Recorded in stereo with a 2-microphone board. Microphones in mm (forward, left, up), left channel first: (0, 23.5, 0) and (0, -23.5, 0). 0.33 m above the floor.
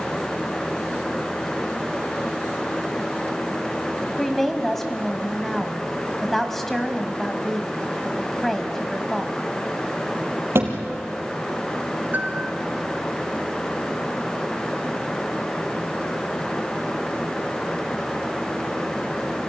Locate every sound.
4.2 s a woman speaking: 5° left (ahead or behind), 1.8 m
10.6 s a thud: 55° right (ahead or behind), 3.5 m
12.1 s a piano: 40° right (ahead or behind), 2 m